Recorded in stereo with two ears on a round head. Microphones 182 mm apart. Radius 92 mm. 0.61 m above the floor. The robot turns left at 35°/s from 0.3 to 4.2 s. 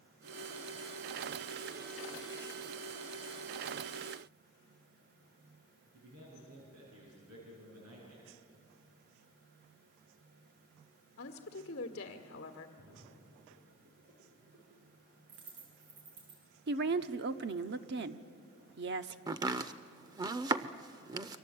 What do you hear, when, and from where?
5.9 s a man speaking: 80° right, 8 m
11.2 s a woman speaking: 50° left (ahead or behind), 1.7 m
12.8 s a splash: 50° right (ahead or behind), 7.5 m
15.3 s a dropped coin: 75° right (ahead or behind), 7 m
16.7 s a woman speaking: 55° right (ahead or behind), 1.0 m
19.3 s chopping: 20° right (ahead or behind), 0.6 m